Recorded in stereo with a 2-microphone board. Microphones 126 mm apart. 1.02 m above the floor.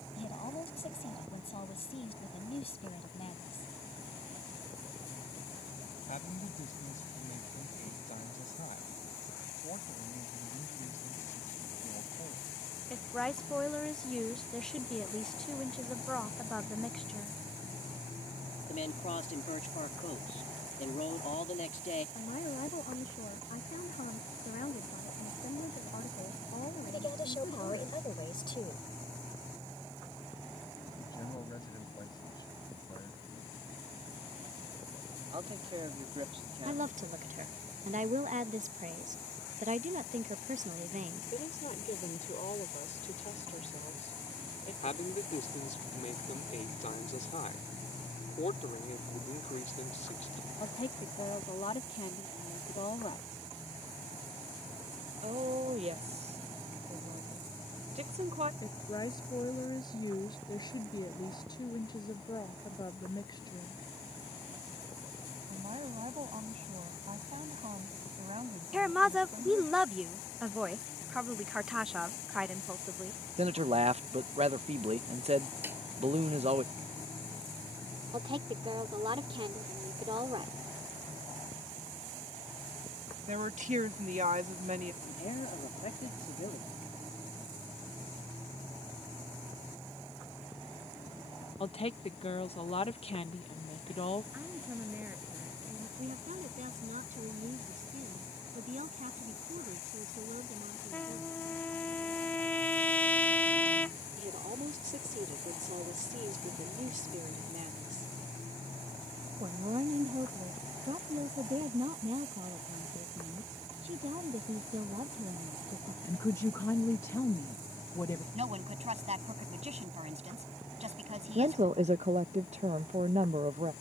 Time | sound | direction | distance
0.2 | a woman speaking | 50° left (ahead or behind) | ?
6.1 | a man speaking | 75° left (ahead or behind) | ?
12.9 | a woman speaking | 5° left (ahead or behind) | ?
18.7 | a man speaking | 70° left (ahead or behind) | ?
22.1 | a woman speaking | 80° left | ?
26.9 | a woman speaking | 40° left (ahead or behind) | ?
31.0 | a man speaking | 35° left (ahead or behind) | ?
35.3 | a man speaking | 45° right (ahead or behind) | ?
36.6 | a woman speaking | 75° right (ahead or behind) | ?
41.3 | a woman speaking | 65° left (ahead or behind) | ?
44.8 | a man speaking | 65° left (ahead or behind) | ?
50.6 | a woman speaking | 50° left (ahead or behind) | ?
55.2 | a woman speaking | 55° right (ahead or behind) | ?
58.6 | a woman speaking | 35° left (ahead or behind) | ?
65.5 | a woman speaking | 55° right (ahead or behind) | ?
68.7 | a woman speaking | 5° right (ahead or behind) | ?
73.4 | a man speaking | 55° right (ahead or behind) | ?
75.6 | a snare drum | 15° right (ahead or behind) | ?
78.1 | a woman speaking | 45° right (ahead or behind) | ?
83.3 | a woman speaking | 75° right (ahead or behind) | ?
85.0 | a man speaking | 70° left (ahead or behind) | ?
91.6 | a woman speaking | 50° left (ahead or behind) | ?
94.3 | a woman speaking | 15° right (ahead or behind) | ?
96.0 | a woman speaking | 70° right (ahead or behind) | ?
100.9 | a trumpet | 10° left (ahead or behind) | ?
104.2 | a woman speaking | 80° right | ?
109.4 | a woman speaking | 50° right (ahead or behind) | ?
116.0 | a woman speaking | 20° left (ahead or behind) | ?
118.3 | a woman speaking | 60° right (ahead or behind) | ?
121.3 | a woman speaking | 65° right (ahead or behind) | ?